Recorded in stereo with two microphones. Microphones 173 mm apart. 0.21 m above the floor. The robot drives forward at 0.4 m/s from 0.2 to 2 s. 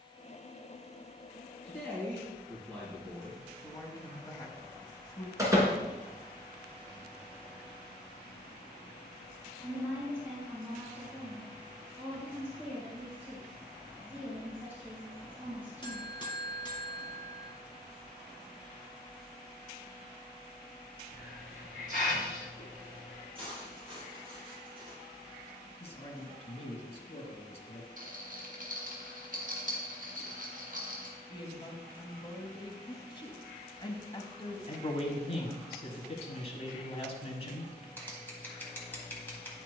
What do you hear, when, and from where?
1.6 s a man speaking: centre (ahead or behind), 3 m
3.6 s a man speaking: 20° left (ahead or behind), 1.1 m
5.4 s a door slam: 20° right (ahead or behind), 2 m
9.6 s a woman speaking: 10° right (ahead or behind), 3.5 m
15.8 s a buzzer: 30° left (ahead or behind), 2 m
21.1 s a hiss: 55° left (ahead or behind), 2 m
23.4 s cutlery clinking: 30° right (ahead or behind), 3 m
25.8 s a man speaking: 35° left (ahead or behind), 1.7 m
28.0 s a rattle: 55° right (ahead or behind), 2 m
31.3 s a woman speaking: 30° left (ahead or behind), 1.0 m
34.7 s a man speaking: 35° left (ahead or behind), 1.3 m
38.0 s scissors: 10° left (ahead or behind), 1.7 m